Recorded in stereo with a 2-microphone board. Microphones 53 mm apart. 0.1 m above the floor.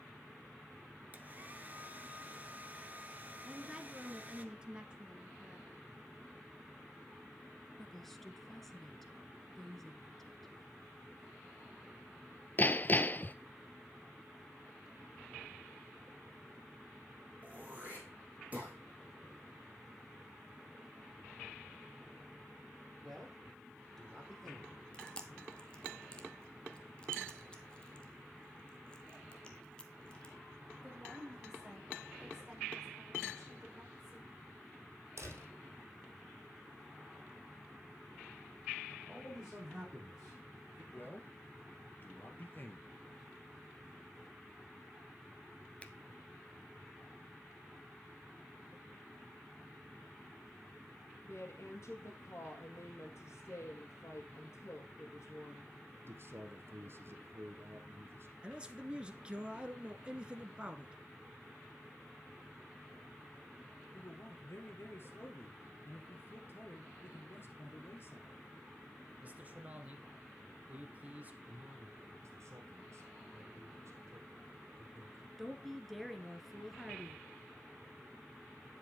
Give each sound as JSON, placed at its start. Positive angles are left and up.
{"t": 1.1, "sound": "a hair dryer", "side_deg": -30, "distance_m": 1.2}
{"t": 3.5, "sound": "a woman speaking", "side_deg": -15, "distance_m": 1.4}
{"t": 7.8, "sound": "a woman speaking", "side_deg": 5, "distance_m": 1.3}
{"t": 12.6, "sound": "hammering", "side_deg": 40, "distance_m": 0.5}
{"t": 17.4, "sound": "throat clearing", "side_deg": -30, "distance_m": 4.5}
{"t": 23.0, "sound": "a man speaking", "side_deg": 10, "distance_m": 4.0}
{"t": 24.9, "sound": "chewing", "side_deg": 15, "distance_m": 1.4}
{"t": 30.8, "sound": "a woman speaking", "side_deg": -10, "distance_m": 7.5}
{"t": 35.2, "sound": "a door slam", "side_deg": -55, "distance_m": 3.0}
{"t": 38.9, "sound": "a man speaking", "side_deg": -10, "distance_m": 6.5}
{"t": 40.9, "sound": "a man speaking", "side_deg": 40, "distance_m": 2.0}
{"t": 45.8, "sound": "a finger snap", "side_deg": 25, "distance_m": 1.0}
{"t": 51.2, "sound": "a woman speaking", "side_deg": 60, "distance_m": 2.5}
{"t": 56.1, "sound": "a man speaking", "side_deg": -50, "distance_m": 1.7}
{"t": 58.4, "sound": "a man speaking", "side_deg": -20, "distance_m": 1.2}
{"t": 63.9, "sound": "a man speaking", "side_deg": 50, "distance_m": 1.9}
{"t": 69.2, "sound": "a man speaking", "side_deg": -30, "distance_m": 1.5}
{"t": 71.4, "sound": "a man speaking", "side_deg": -60, "distance_m": 2.5}
{"t": 75.4, "sound": "a woman speaking", "side_deg": 0, "distance_m": 1.4}